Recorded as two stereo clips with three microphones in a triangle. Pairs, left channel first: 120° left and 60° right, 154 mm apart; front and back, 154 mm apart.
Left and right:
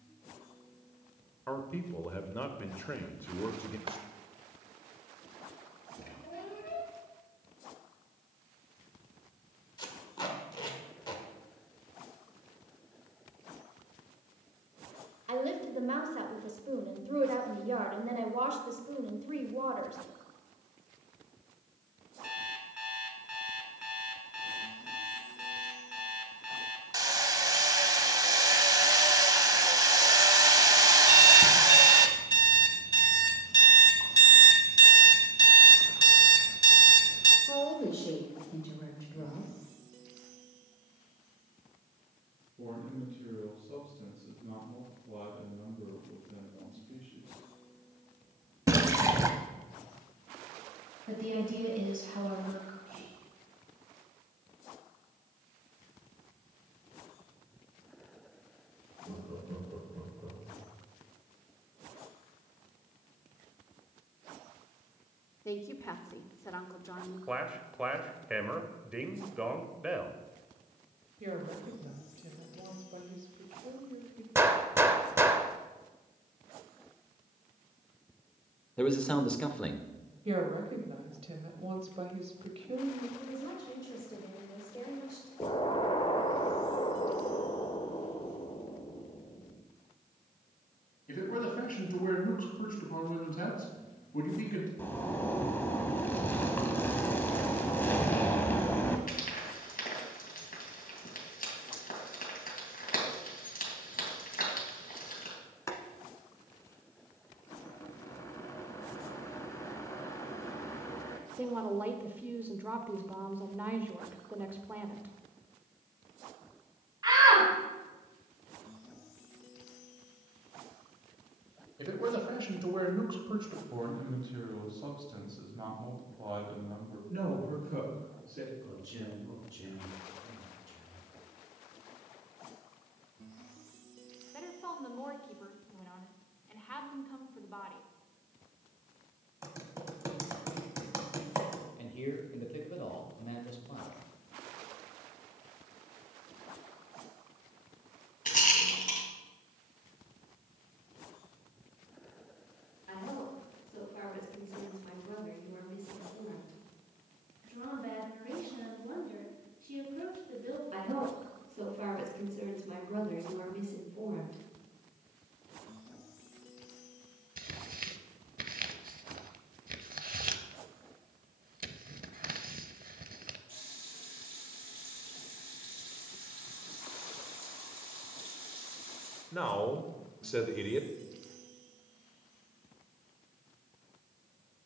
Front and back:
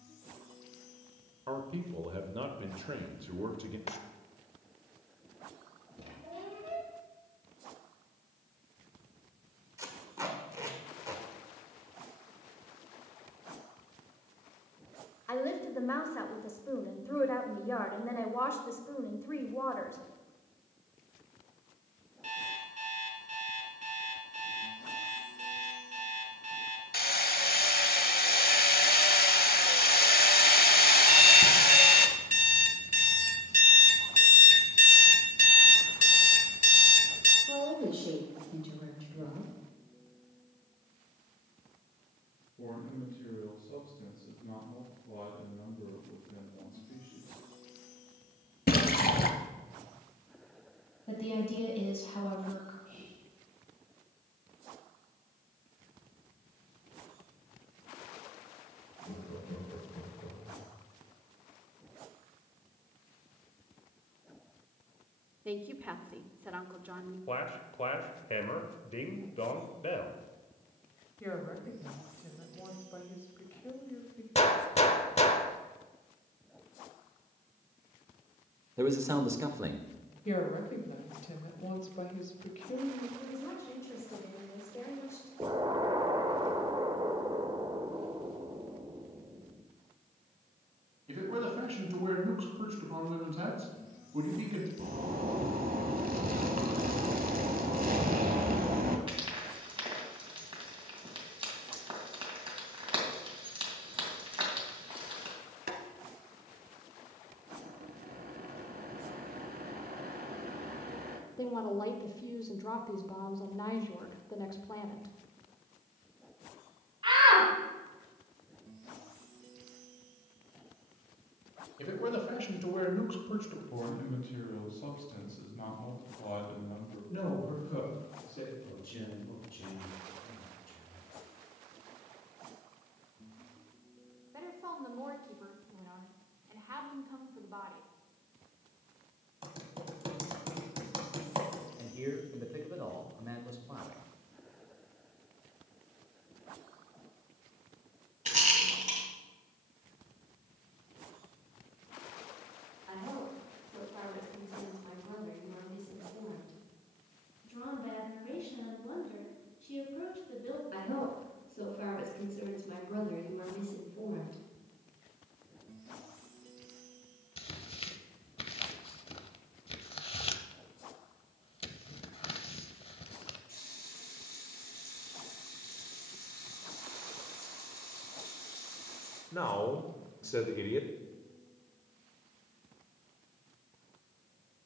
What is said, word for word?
Our people have not been trained to work together. I lifted the mouse out with a spoon and threw it out in the yard, and then I washed the spoon in three waters. For an immaterial substance is not multiplied in number within one species. But the idea is, however, Thank you, Patsy, said Uncle John. Clash, clash, hammer, ding, dong, bell. You're recognized him at once by his peculiar features. There was a sound of scuffling. You're recognized him at once by his peculiar features. I was much interested in this, very much. If it were the fashion to wear nooks perched upon women's hats, would you be good? Sing want to light, defuse, and drop these bombs on Nijork, the next planet. Ah! If it were the fashion to wear nooks perched upon immaterial substance is not multiplied in number. No, her cook said, oh, Jim, oh, Jim. Better phone the moor keeper, he went on, and have them come for the body. And here, in the thick of it all, a man was plowing. She approached the building. I hope, so far as concerns my brother, you are misinformed. No, said the idiot.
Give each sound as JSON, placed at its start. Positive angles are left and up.
{"t": 1.5, "sound": "a man speaking", "azimuth_deg": -175, "distance_m": 0.9}
{"t": 3.9, "sound": "a drawer", "azimuth_deg": -20, "distance_m": 0.7}
{"t": 6.0, "sound": "a squeak", "azimuth_deg": 125, "distance_m": 3.5}
{"t": 9.8, "sound": "tape being pulled", "azimuth_deg": 135, "distance_m": 1.4}
{"t": 15.3, "sound": "a woman speaking", "azimuth_deg": -70, "distance_m": 1.3}
{"t": 22.2, "sound": "an alarm clock", "azimuth_deg": -145, "distance_m": 2.5}
{"t": 26.9, "sound": "hammering", "azimuth_deg": 5, "distance_m": 0.7}
{"t": 31.1, "sound": "an alarm clock", "azimuth_deg": 180, "distance_m": 1.8}
{"t": 37.5, "sound": "a woman speaking", "azimuth_deg": 180, "distance_m": 1.4}
{"t": 42.6, "sound": "a man speaking", "azimuth_deg": -20, "distance_m": 5.5}
{"t": 48.7, "sound": "a splash", "azimuth_deg": 5, "distance_m": 0.8}
{"t": 51.1, "sound": "a woman speaking", "azimuth_deg": -45, "distance_m": 3.0}
{"t": 52.9, "sound": "whispering", "azimuth_deg": 150, "distance_m": 3.5}
{"t": 59.0, "sound": "laughter", "azimuth_deg": -25, "distance_m": 5.0}
{"t": 65.5, "sound": "a woman speaking", "azimuth_deg": 125, "distance_m": 0.8}
{"t": 67.3, "sound": "a man speaking", "azimuth_deg": 20, "distance_m": 1.1}
{"t": 71.2, "sound": "a woman speaking", "azimuth_deg": -70, "distance_m": 1.6}
{"t": 74.3, "sound": "a gunshot", "azimuth_deg": 5, "distance_m": 0.7}
{"t": 78.8, "sound": "a man speaking", "azimuth_deg": -175, "distance_m": 0.8}
{"t": 80.2, "sound": "a woman speaking", "azimuth_deg": -25, "distance_m": 1.4}
{"t": 83.2, "sound": "a woman speaking", "azimuth_deg": 65, "distance_m": 1.9}
{"t": 85.4, "sound": "an explosion", "azimuth_deg": 135, "distance_m": 0.8}
{"t": 91.1, "sound": "a man speaking", "azimuth_deg": 135, "distance_m": 3.5}
{"t": 94.8, "sound": "a zipper", "azimuth_deg": -165, "distance_m": 1.2}
{"t": 99.1, "sound": "frying", "azimuth_deg": 125, "distance_m": 2.5}
{"t": 105.7, "sound": "boiling", "azimuth_deg": -170, "distance_m": 1.3}
{"t": 111.4, "sound": "a woman speaking", "azimuth_deg": 0, "distance_m": 0.9}
{"t": 117.0, "sound": "a shout", "azimuth_deg": -125, "distance_m": 2.5}
{"t": 121.8, "sound": "a man speaking", "azimuth_deg": -15, "distance_m": 1.8}
{"t": 123.7, "sound": "a man speaking", "azimuth_deg": -5, "distance_m": 2.5}
{"t": 127.1, "sound": "a woman speaking", "azimuth_deg": -40, "distance_m": 4.5}
{"t": 128.6, "sound": "a man speaking", "azimuth_deg": 5, "distance_m": 4.5}
{"t": 134.3, "sound": "a woman speaking", "azimuth_deg": -170, "distance_m": 1.3}
{"t": 139.4, "sound": "typing on a keyboard", "azimuth_deg": -130, "distance_m": 1.3}
{"t": 141.8, "sound": "a man speaking", "azimuth_deg": 110, "distance_m": 1.2}
{"t": 148.2, "sound": "a rattle", "azimuth_deg": 145, "distance_m": 2.5}
{"t": 152.9, "sound": "a woman speaking", "azimuth_deg": 115, "distance_m": 3.0}
{"t": 157.4, "sound": "a woman speaking", "azimuth_deg": -40, "distance_m": 4.5}
{"t": 160.7, "sound": "a woman speaking", "azimuth_deg": -20, "distance_m": 3.5}
{"t": 167.4, "sound": "tearing paper", "azimuth_deg": -50, "distance_m": 0.6}
{"t": 173.5, "sound": "a running tap", "azimuth_deg": -5, "distance_m": 5.5}
{"t": 179.3, "sound": "a man speaking", "azimuth_deg": 40, "distance_m": 0.8}